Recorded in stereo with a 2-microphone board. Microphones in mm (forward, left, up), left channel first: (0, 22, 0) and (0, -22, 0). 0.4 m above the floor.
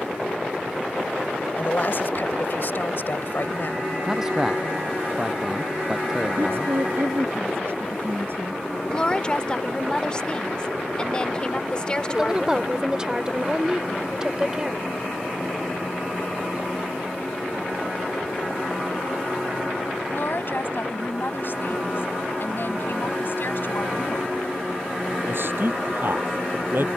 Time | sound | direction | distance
1.6 | a woman speaking | 55° left (ahead or behind) | ?
4.0 | a man speaking | 15° right (ahead or behind) | ?
6.4 | a woman speaking | 65° right (ahead or behind) | ?
8.9 | a woman speaking | 25° left (ahead or behind) | ?
12.1 | a woman speaking | 15° right (ahead or behind) | ?
20.1 | a woman speaking | 55° left (ahead or behind) | ?
25.3 | a man speaking | 60° right (ahead or behind) | ?